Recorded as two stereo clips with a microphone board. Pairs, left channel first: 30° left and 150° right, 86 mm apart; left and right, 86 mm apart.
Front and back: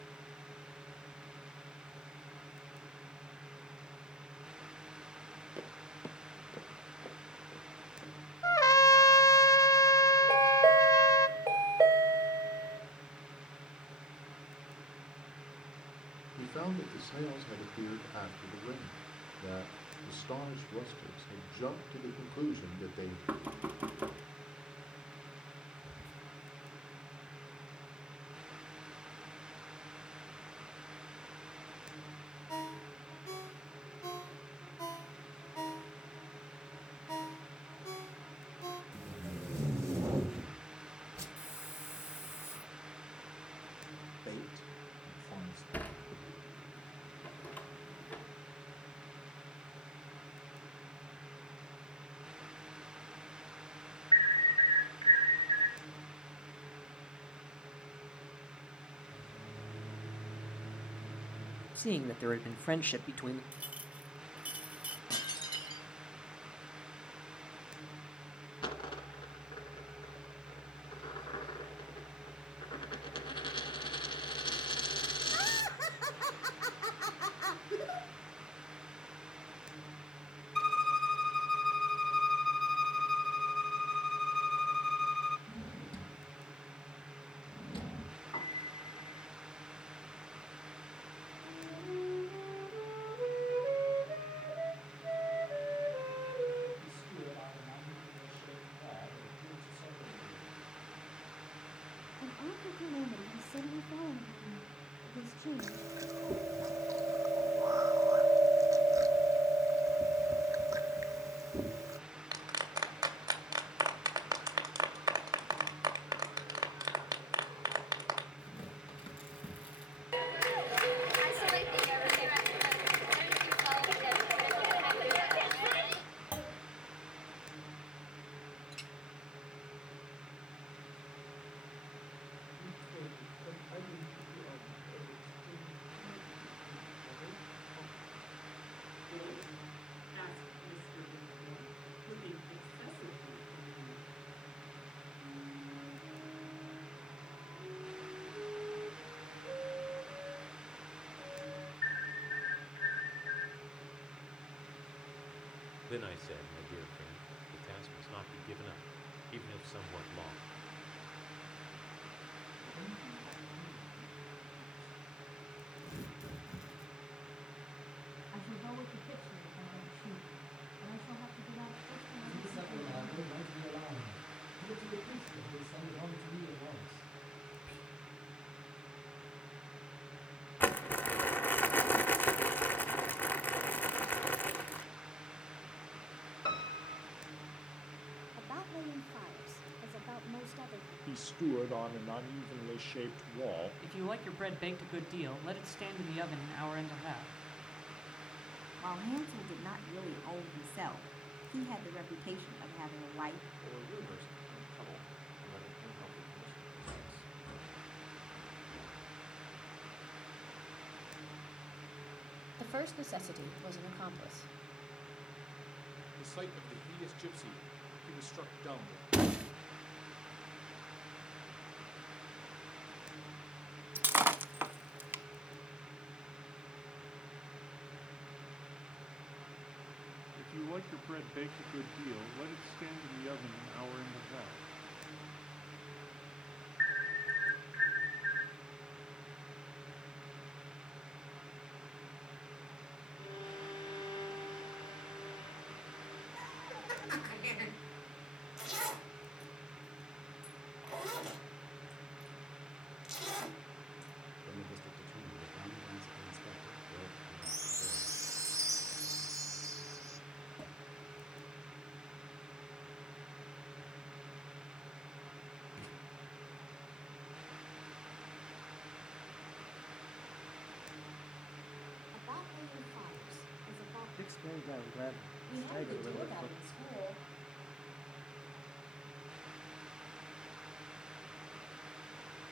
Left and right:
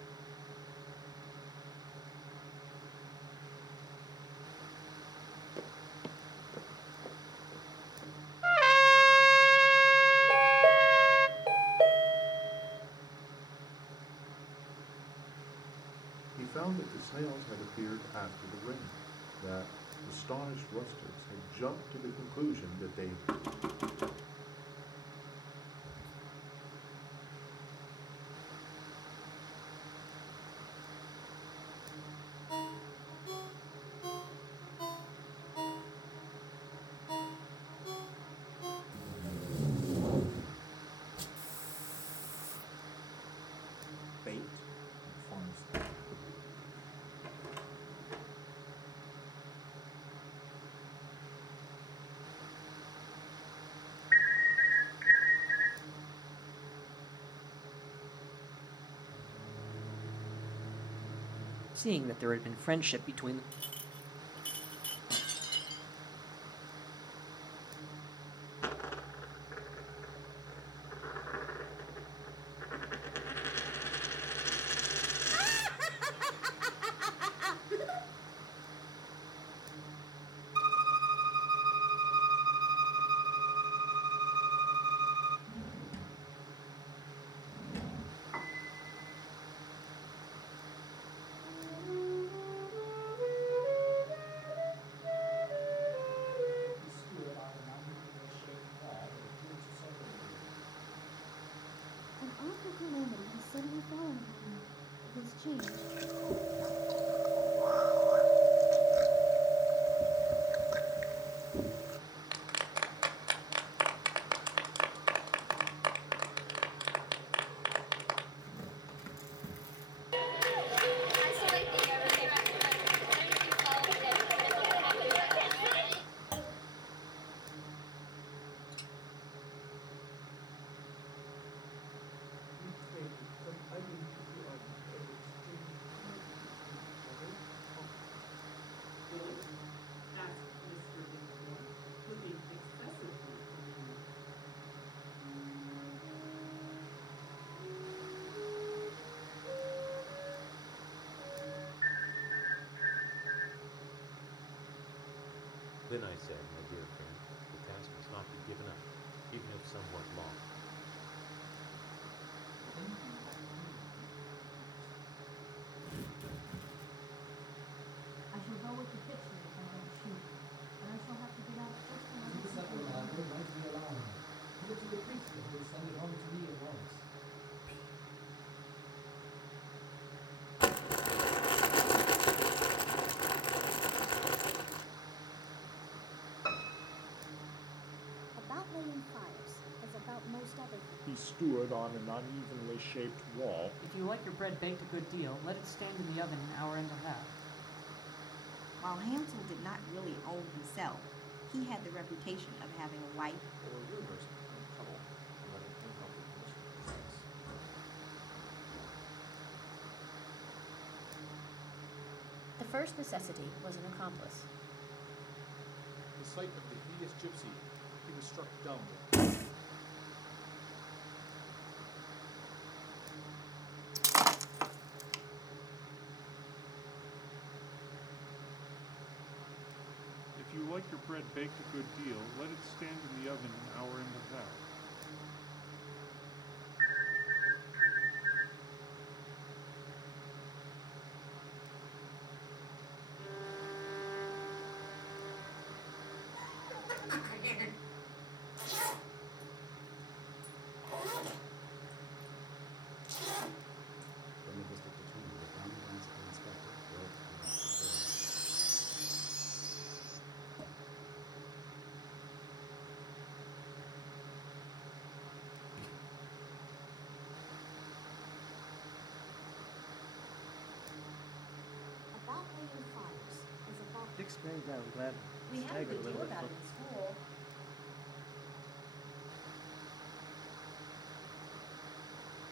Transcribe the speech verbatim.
He found that the sails had appeared after the rain, that astonished rustics had jumped to the conclusion that they bait forms. Seeing that there had been friendship between them. Awful calamity has suddenly fallen upon me. This change. Then I said, my dear friend, the task must not be given up, even if somewhat long. I shall go with the pitcher if I don't shoot, but I shall have to get out just when I see something I would like to be alarmed. Give it to the priest and he will send it home to me at once. He stood on an unevenly shaped wall. If you like your bread baked a good deal, let it stand in the oven an hour and a half. While Hansel did not really own himself, he had the reputation of having a wife. There were rumors of trouble about an unhealthy condition. The first necessity was an accomplice. The sight of the hideous gypsy, he was struck dumb. If you like your bread baked a good deal, let it stand in the oven an hour and a half. Dick's very well, I'm glad. We have to do that in school.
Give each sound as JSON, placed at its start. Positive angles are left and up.
{"t": 5.6, "sound": "footsteps", "azimuth_deg": -105, "distance_m": 0.7}
{"t": 8.4, "sound": "a trumpet", "azimuth_deg": -5, "distance_m": 0.6}
{"t": 10.3, "sound": "a chime", "azimuth_deg": -90, "distance_m": 2.5}
{"t": 16.4, "sound": "a man speaking", "azimuth_deg": 35, "distance_m": 1.7}
{"t": 23.3, "sound": "knocking", "azimuth_deg": -175, "distance_m": 0.7}
{"t": 25.8, "sound": "whispering", "azimuth_deg": -100, "distance_m": 3.5}
{"t": 32.5, "sound": "a ringtone", "azimuth_deg": 85, "distance_m": 1.0}
{"t": 38.9, "sound": "tape being pulled", "azimuth_deg": -95, "distance_m": 1.7}
{"t": 41.4, "sound": "a hiss", "azimuth_deg": -30, "distance_m": 1.5}
{"t": 44.2, "sound": "a man speaking", "azimuth_deg": 35, "distance_m": 1.7}
{"t": 45.7, "sound": "a sliding door", "azimuth_deg": -35, "distance_m": 0.8}
{"t": 54.1, "sound": "an alarm", "azimuth_deg": 30, "distance_m": 2.5}
{"t": 59.1, "sound": "a microwave", "azimuth_deg": 80, "distance_m": 2.5}
{"t": 61.8, "sound": "a man speaking", "azimuth_deg": -25, "distance_m": 0.7}
{"t": 63.5, "sound": "a clink", "azimuth_deg": 150, "distance_m": 0.6}
{"t": 65.1, "sound": "dishes clattering", "azimuth_deg": 70, "distance_m": 1.9}
{"t": 68.6, "sound": "a dropped coin", "azimuth_deg": 35, "distance_m": 1.1}
{"t": 75.3, "sound": "laughter", "azimuth_deg": -5, "distance_m": 1.6}
{"t": 77.7, "sound": "a giggle", "azimuth_deg": -15, "distance_m": 3.0}
{"t": 80.5, "sound": "a violin", "azimuth_deg": -55, "distance_m": 0.5}
{"t": 85.5, "sound": "a drawer", "azimuth_deg": 30, "distance_m": 4.0}
{"t": 88.3, "sound": "a piano", "azimuth_deg": 0, "distance_m": 1.4}
{"t": 91.4, "sound": "a flute", "azimuth_deg": -85, "distance_m": 5.0}
{"t": 96.8, "sound": "a man speaking", "azimuth_deg": 60, "distance_m": 4.5}
{"t": 102.2, "sound": "a woman speaking", "azimuth_deg": 70, "distance_m": 1.0}
{"t": 105.6, "sound": "chewing", "azimuth_deg": -125, "distance_m": 0.6}
{"t": 112.3, "sound": "a clap", "azimuth_deg": -110, "distance_m": 1.6}
{"t": 118.4, "sound": "tearing paper", "azimuth_deg": 35, "distance_m": 3.5}
{"t": 120.1, "sound": "a clap", "azimuth_deg": -90, "distance_m": 1.7}
{"t": 126.3, "sound": "a clunk", "azimuth_deg": -110, "distance_m": 1.1}
{"t": 128.7, "sound": "a clink", "azimuth_deg": 120, "distance_m": 0.7}
{"t": 132.6, "sound": "a woman speaking", "azimuth_deg": 45, "distance_m": 2.5}
{"t": 139.1, "sound": "a woman speaking", "azimuth_deg": 55, "distance_m": 7.0}
{"t": 145.2, "sound": "a flute", "azimuth_deg": -105, "distance_m": 4.5}
{"t": 151.8, "sound": "an alarm", "azimuth_deg": 65, "distance_m": 7.0}
{"t": 155.9, "sound": "a man speaking", "azimuth_deg": 115, "distance_m": 0.9}
{"t": 162.6, "sound": "a man speaking", "azimuth_deg": -95, "distance_m": 5.0}
{"t": 165.8, "sound": "tearing paper", "azimuth_deg": -20, "distance_m": 3.0}
{"t": 168.3, "sound": "a woman speaking", "azimuth_deg": -50, "distance_m": 4.0}
{"t": 172.2, "sound": "a man speaking", "azimuth_deg": -90, "distance_m": 4.0}
{"t": 177.7, "sound": "whispering", "azimuth_deg": 135, "distance_m": 1.1}
{"t": 180.6, "sound": "crumpling", "azimuth_deg": 100, "distance_m": 0.9}
{"t": 186.4, "sound": "a piano", "azimuth_deg": 55, "distance_m": 2.0}
{"t": 188.4, "sound": "a woman speaking", "azimuth_deg": -110, "distance_m": 1.0}
{"t": 191.1, "sound": "a man speaking", "azimuth_deg": -65, "distance_m": 0.7}
{"t": 193.8, "sound": "a man speaking", "azimuth_deg": 125, "distance_m": 1.1}
{"t": 198.8, "sound": "a woman speaking", "azimuth_deg": 170, "distance_m": 1.3}
{"t": 203.6, "sound": "a man speaking", "azimuth_deg": -80, "distance_m": 1.8}
{"t": 206.8, "sound": "a cupboard door", "azimuth_deg": 50, "distance_m": 5.5}
{"t": 212.6, "sound": "a woman speaking", "azimuth_deg": -125, "distance_m": 1.3}
{"t": 216.2, "sound": "a man speaking", "azimuth_deg": -60, "distance_m": 1.2}
{"t": 219.1, "sound": "a door slam", "azimuth_deg": 135, "distance_m": 0.6}
{"t": 223.9, "sound": "breaking glass", "azimuth_deg": -100, "distance_m": 0.5}
{"t": 230.4, "sound": "a man speaking", "azimuth_deg": 165, "distance_m": 0.6}
{"t": 236.8, "sound": "an alarm", "azimuth_deg": -75, "distance_m": 5.0}
{"t": 243.2, "sound": "a violin", "azimuth_deg": 25, "distance_m": 1.7}
{"t": 246.4, "sound": "laughter", "azimuth_deg": 65, "distance_m": 4.5}
{"t": 248.6, "sound": "a zipper", "azimuth_deg": -65, "distance_m": 2.5}
{"t": 254.5, "sound": "a man speaking", "azimuth_deg": -95, "distance_m": 1.7}
{"t": 257.4, "sound": "a chime", "azimuth_deg": -155, "distance_m": 1.3}
{"t": 260.6, "sound": "a thud", "azimuth_deg": -70, "distance_m": 5.5}
{"t": 265.8, "sound": "writing", "azimuth_deg": -90, "distance_m": 4.0}
{"t": 272.1, "sound": "a woman speaking", "azimuth_deg": -115, "distance_m": 1.8}
{"t": 274.2, "sound": "a man speaking", "azimuth_deg": 10, "distance_m": 0.7}
{"t": 275.5, "sound": "a woman speaking", "azimuth_deg": 15, "distance_m": 3.5}